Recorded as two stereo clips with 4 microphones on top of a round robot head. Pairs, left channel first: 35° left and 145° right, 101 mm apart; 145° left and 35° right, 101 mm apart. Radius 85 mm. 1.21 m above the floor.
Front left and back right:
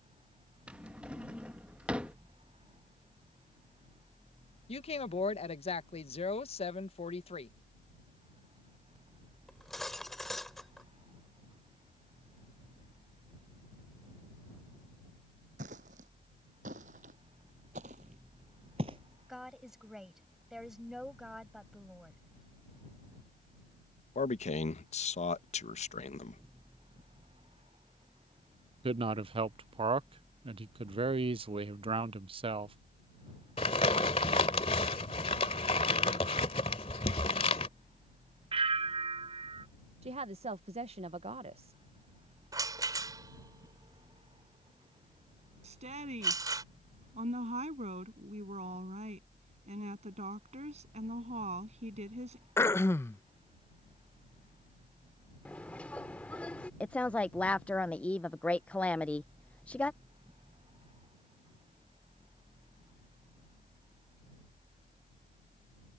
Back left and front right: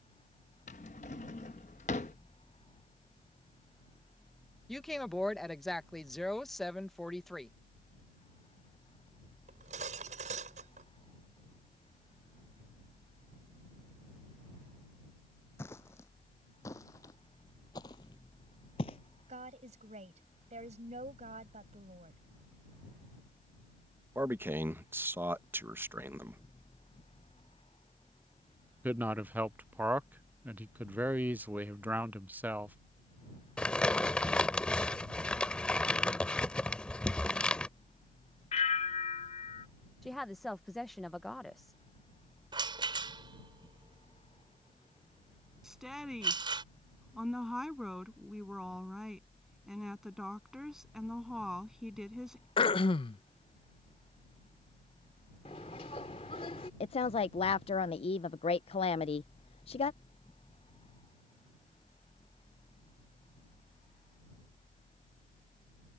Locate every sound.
0.7 s a drawer: 135° left
4.7 s a woman speaking: 60° left
9.5 s cutlery clinking: 55° right
15.6 s footsteps: 145° right; by 19.0 s 175° left
19.3 s a woman speaking: 60° right
24.1 s a man speaking: 35° left
28.8 s a man speaking: 110° right
33.6 s crumpling: 65° left
38.5 s a bell: 175° left
40.0 s a woman speaking: 125° right
42.5 s a rattle: 85° right
45.6 s a woman speaking: 120° right
52.6 s throat clearing: 105° left
55.5 s a bird: 110° left
56.8 s a woman speaking: 115° left